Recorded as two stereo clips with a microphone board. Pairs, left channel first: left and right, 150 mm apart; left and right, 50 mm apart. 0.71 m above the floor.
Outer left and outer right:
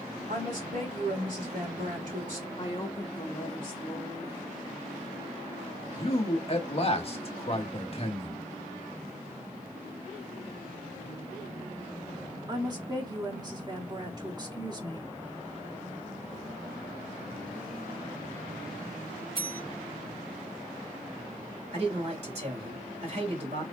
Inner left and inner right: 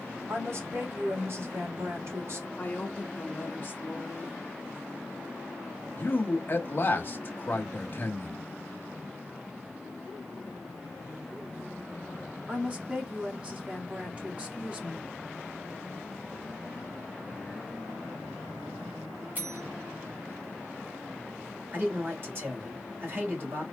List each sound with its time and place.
0.3 s a woman speaking: 60° right (ahead or behind), 2.5 m
2.6 s a woman speaking: 30° left (ahead or behind), 0.9 m
6.0 s a man speaking: 40° left (ahead or behind), 1.1 m
12.5 s a woman speaking: 25° right (ahead or behind), 1.1 m
19.4 s a bell: 35° right (ahead or behind), 1.8 m
21.7 s a man speaking: 50° right (ahead or behind), 2.5 m